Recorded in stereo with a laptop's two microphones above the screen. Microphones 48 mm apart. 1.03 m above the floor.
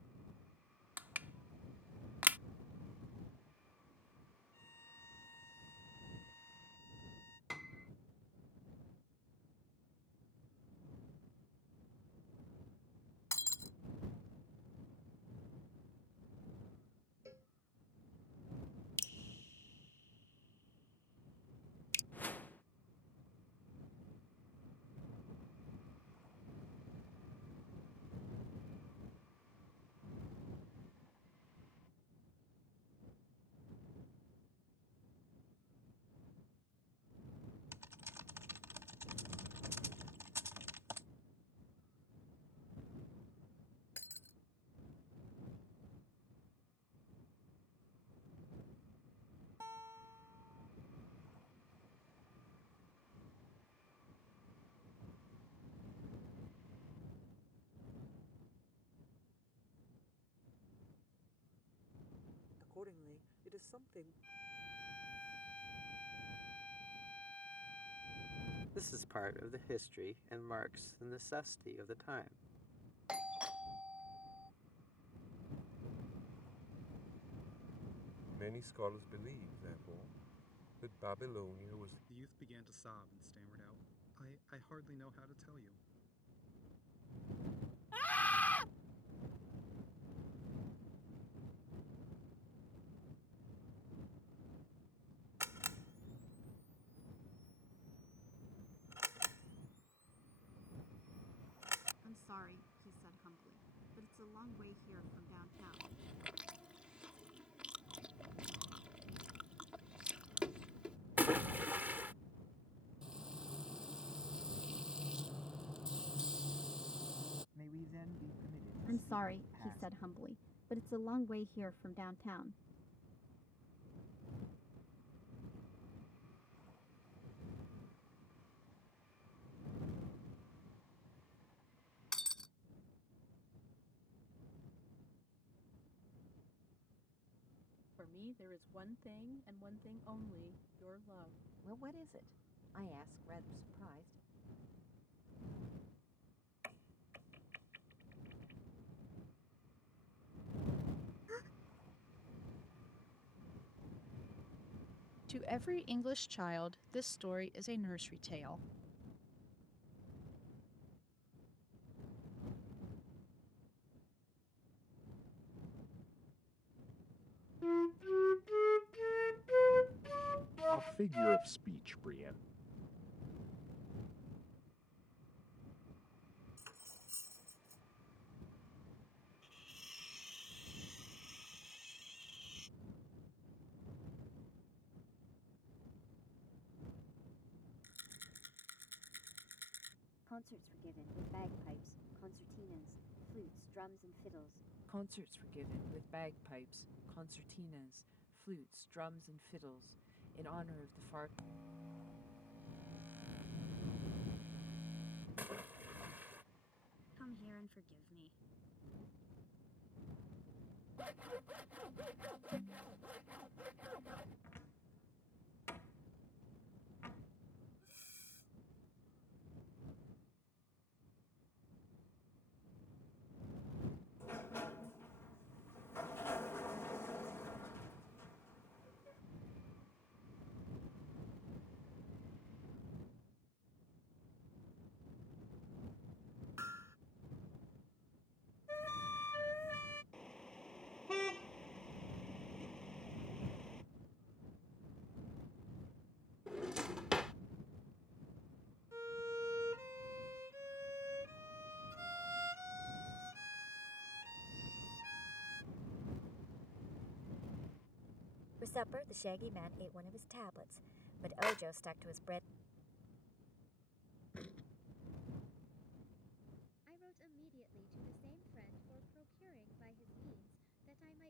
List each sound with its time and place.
1.0 s crushing: 40° right (ahead or behind)
4.5 s a violin: 70° left (ahead or behind)
7.5 s a piano: centre (ahead or behind)
13.3 s breaking glass: 75° left (ahead or behind)
17.2 s a cowbell: 85° right
19.0 s dripping: 70° left (ahead or behind)
22.1 s a whoosh: 40° left (ahead or behind)
37.7 s typing on a keyboard: 70° right (ahead or behind)
44.0 s breaking glass: 55° left (ahead or behind)
49.6 s a guitar: 70° right (ahead or behind)
62.6 s a woman speaking: 65° right (ahead or behind)
64.2 s a violin: 25° left (ahead or behind)
68.8 s a man speaking: 55° right (ahead or behind)
73.1 s a doorbell: 20° right (ahead or behind)
78.3 s a man speaking: 85° right
82.1 s a man speaking: 10° right (ahead or behind)
87.9 s a scream: 40° left (ahead or behind)
95.4 s a camera shutter: 75° right (ahead or behind)
102.0 s a woman speaking: 75° right (ahead or behind)
105.5 s chewing: 20° right (ahead or behind)
111.2 s a splash: 45° right (ahead or behind)
113.0 s frying: 15° right (ahead or behind)
117.5 s a man speaking: 75° right (ahead or behind)
118.9 s a woman speaking: 70° left (ahead or behind)
132.1 s breaking glass: 15° left (ahead or behind)
138.0 s a woman speaking: 70° right (ahead or behind)
141.6 s a woman speaking: 65° right (ahead or behind)
146.6 s a crack: 70° right (ahead or behind)
151.3 s a gasp: 80° right
155.3 s a woman speaking: 10° left (ahead or behind)
167.6 s a flute: 15° left (ahead or behind)
170.7 s a man speaking: 10° right (ahead or behind)
176.6 s cutlery clinking: 70° right (ahead or behind)
179.4 s cutlery clinking: 5° right (ahead or behind)
187.8 s a rattle: 50° right (ahead or behind)
190.3 s a woman speaking: 75° left (ahead or behind)
194.9 s a woman speaking: 50° right (ahead or behind)
201.4 s a microwave: 45° right (ahead or behind)
205.4 s a splash: 45° right (ahead or behind)
207.2 s a woman speaking: 25° left (ahead or behind)
211.0 s scissors: 35° right (ahead or behind)
214.4 s a cupboard door: 65° left (ahead or behind)
217.8 s breathing: 55° right (ahead or behind)
224.2 s a sliding door: 60° left (ahead or behind)
236.6 s hammering: 70° right (ahead or behind)
238.7 s a flute: 60° left (ahead or behind)
240.1 s a car horn: 15° left (ahead or behind)
246.5 s a drawer: 15° right (ahead or behind)
248.9 s a violin: 70° right (ahead or behind)
258.6 s a woman speaking: 60° right (ahead or behind)
261.4 s a clap: 5° left (ahead or behind)
264.3 s a crack: 25° left (ahead or behind)
266.9 s a woman speaking: 10° right (ahead or behind)